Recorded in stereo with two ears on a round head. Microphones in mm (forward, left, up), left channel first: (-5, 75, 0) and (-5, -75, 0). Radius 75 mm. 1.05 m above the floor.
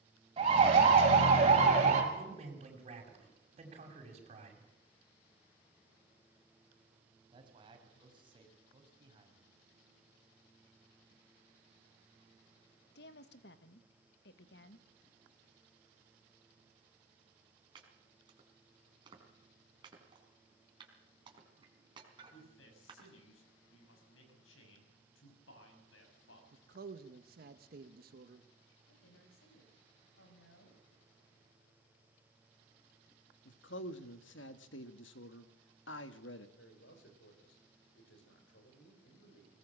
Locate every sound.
0.4 s a siren: 30° right (ahead or behind), 7.5 m; by 2.0 s 40° right (ahead or behind), 6.5 m
2.1 s a man speaking: 35° right (ahead or behind), 7 m
7.3 s a man speaking: 30° right (ahead or behind), 6 m
12.9 s a woman speaking: 65° left (ahead or behind), 1.4 m
17.8 s chopping: 30° right (ahead or behind), 4 m
22.3 s a man speaking: 90° left, 6.5 m
26.5 s a man speaking: 60° right (ahead or behind), 1.6 m
28.9 s a woman speaking: 85° left, 6 m
33.5 s a man speaking: 80° left, 1.6 m
36.6 s a man speaking: 80° left, 5.5 m